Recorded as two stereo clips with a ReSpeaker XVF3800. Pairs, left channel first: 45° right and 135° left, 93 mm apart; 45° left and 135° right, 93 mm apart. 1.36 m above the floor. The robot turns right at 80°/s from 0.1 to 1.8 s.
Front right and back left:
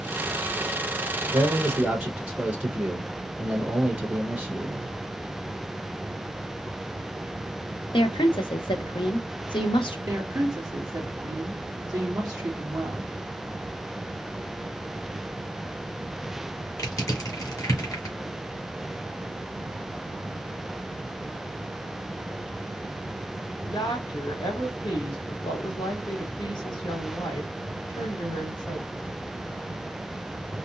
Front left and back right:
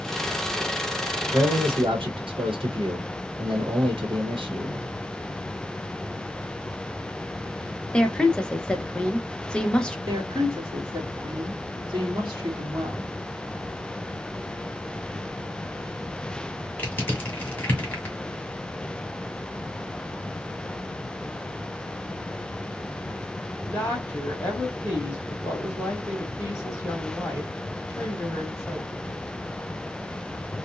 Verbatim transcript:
Rarely is the object exposed to view, and then only to the initiated. They are princesses, said the queen, so you must... They are princesses, said the queen, so you must treat them well. Doctor, ever pleased with what was likely to please his young wife, turned to her and said,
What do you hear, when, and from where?
1.3 s a man speaking: 165° left, 1.1 m; by 5.0 s 155° right, 1.1 m
7.9 s a woman speaking: 35° right, 0.8 m
10.1 s a woman speaking: straight behind, 1.2 m
16.8 s crushing: 15° right, 1.7 m
23.6 s a woman speaking: 15° right, 2.5 m